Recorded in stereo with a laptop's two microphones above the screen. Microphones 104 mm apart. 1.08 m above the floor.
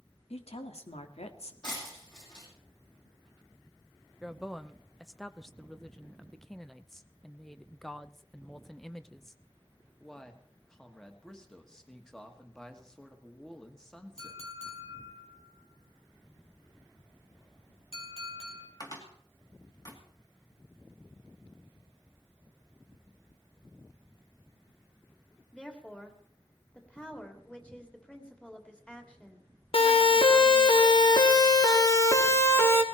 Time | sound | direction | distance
0.3 | a woman speaking | 85° left | 1.9 m
1.6 | breaking glass | 45° left (ahead or behind) | 7.5 m
4.2 | a woman speaking | 5° left (ahead or behind) | 0.7 m
10.0 | a man speaking | 5° left (ahead or behind) | 1.5 m
14.2 | a clink | 65° left (ahead or behind) | 5 m
18.8 | a cupboard door | 35° left (ahead or behind) | 2.5 m
25.5 | a woman speaking | 10° left (ahead or behind) | 2 m
29.7 | a siren | 65° left (ahead or behind) | 2.5 m